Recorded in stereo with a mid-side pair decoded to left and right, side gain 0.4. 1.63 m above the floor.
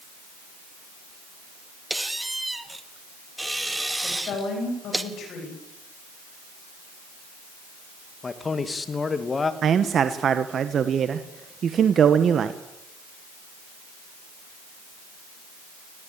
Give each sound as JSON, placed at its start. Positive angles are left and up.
{"t": 1.9, "sound": "a squeak", "azimuth_deg": -10, "distance_m": 2.0}
{"t": 4.0, "sound": "a woman speaking", "azimuth_deg": 70, "distance_m": 9.5}
{"t": 8.2, "sound": "a man speaking", "azimuth_deg": 35, "distance_m": 2.5}
{"t": 9.6, "sound": "a man speaking", "azimuth_deg": -55, "distance_m": 1.3}